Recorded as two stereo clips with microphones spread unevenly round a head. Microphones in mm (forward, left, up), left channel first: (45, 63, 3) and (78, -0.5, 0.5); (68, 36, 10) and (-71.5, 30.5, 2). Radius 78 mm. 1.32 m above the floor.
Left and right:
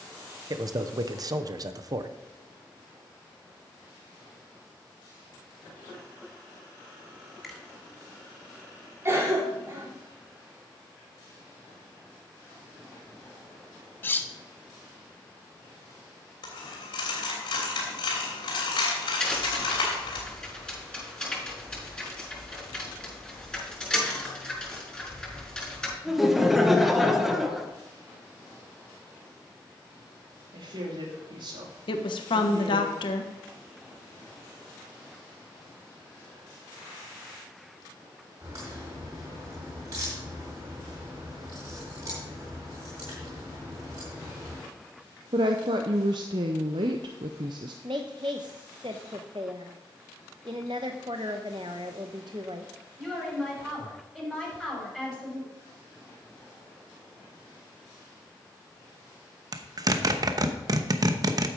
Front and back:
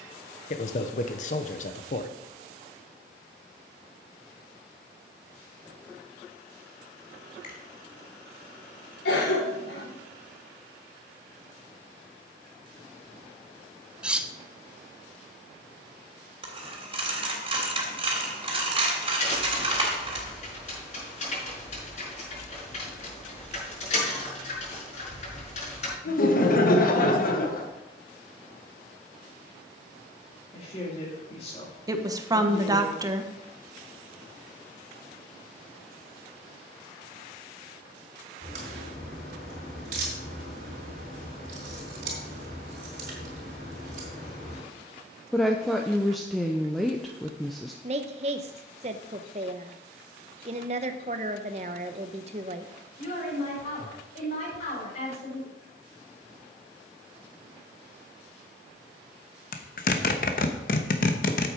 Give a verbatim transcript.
It was those wicked soldiers at the fort. It was from the doctor. But I thought you were staying late with Missus Make haste, said Quickfear. In another quarter of an hour it will be too late. You are in my power. In my power, absolute.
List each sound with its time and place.
0.5 s a man speaking: 40° right, 0.8 m
7.4 s a finger snap: 30° left, 2.5 m
9.1 s a cough: 10° right, 4.5 m
14.0 s cutlery clinking: 100° left, 0.6 m
16.4 s a dropped coin: 130° left, 3 m
19.2 s a crack: 35° left, 5.5 m
26.1 s laughter: 25° left, 1.5 m
30.5 s a woman speaking: 55° right, 3 m
31.9 s a woman speaking: 120° left, 1.3 m
38.4 s a crack: 130° right, 4 m
45.3 s a woman speaking: 90° right, 0.5 m
47.8 s a woman speaking: 125° right, 0.7 m
53.0 s a woman speaking: 20° left, 6 m
59.5 s a zipper: 30° right, 0.9 m